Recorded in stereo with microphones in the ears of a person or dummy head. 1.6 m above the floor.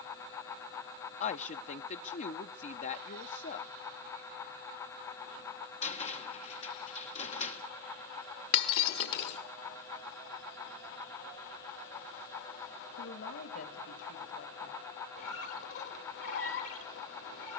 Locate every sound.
1.2 s a woman speaking: 40° left (ahead or behind), 0.7 m
5.8 s a cupboard door: 40° left (ahead or behind), 1.1 m
8.5 s breaking glass: 60° left (ahead or behind), 1.8 m
13.0 s a woman speaking: 80° left, 2.5 m
15.2 s a squeak: 65° left (ahead or behind), 2 m